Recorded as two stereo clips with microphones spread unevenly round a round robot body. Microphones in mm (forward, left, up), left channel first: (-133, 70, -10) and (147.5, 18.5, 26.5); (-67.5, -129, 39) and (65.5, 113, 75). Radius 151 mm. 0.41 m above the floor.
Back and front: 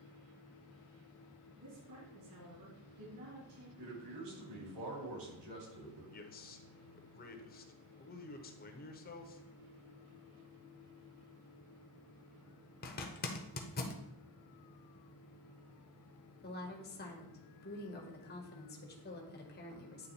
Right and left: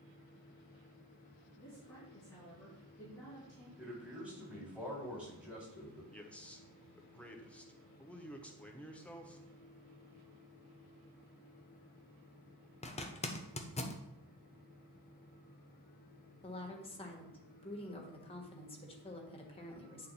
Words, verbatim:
This practice, however, did not obtain... It appears to me far more suggestive. Yes, the greatest. Will you explain yourself? The latter was silent, brooding over the confidence which Philip had apparently received.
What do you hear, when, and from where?
1.6 s a woman speaking: 40° right, 4.5 m
3.8 s a man speaking: 30° right, 3.5 m
6.1 s a man speaking: 170° left, 1.1 m
12.8 s a zipper: 165° right, 1.0 m
16.4 s a woman speaking: 170° right, 1.6 m